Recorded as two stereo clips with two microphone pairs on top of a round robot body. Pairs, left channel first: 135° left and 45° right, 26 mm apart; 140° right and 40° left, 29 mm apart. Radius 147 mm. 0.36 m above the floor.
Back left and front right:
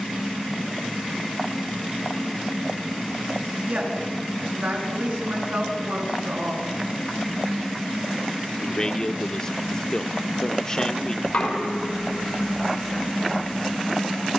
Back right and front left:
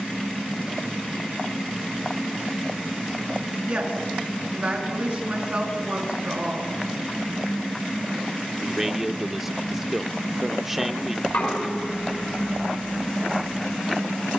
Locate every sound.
3.7 s a woman speaking: 20° right, 5 m
8.6 s a man speaking: 110° left, 1.2 m
11.3 s knocking: 170° right, 5 m